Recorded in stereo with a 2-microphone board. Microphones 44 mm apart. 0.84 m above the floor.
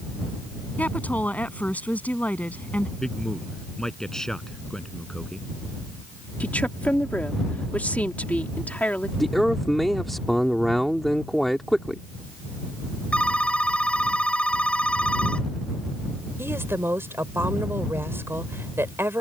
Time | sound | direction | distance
0.8 | a woman speaking | 40° left (ahead or behind) | ?
3.0 | a man speaking | 15° left (ahead or behind) | ?
6.4 | a woman speaking | 40° left (ahead or behind) | ?
9.2 | a man speaking | 5° left (ahead or behind) | ?
13.1 | a phone ringing | 30° left (ahead or behind) | ?
16.4 | a woman speaking | 80° right | ?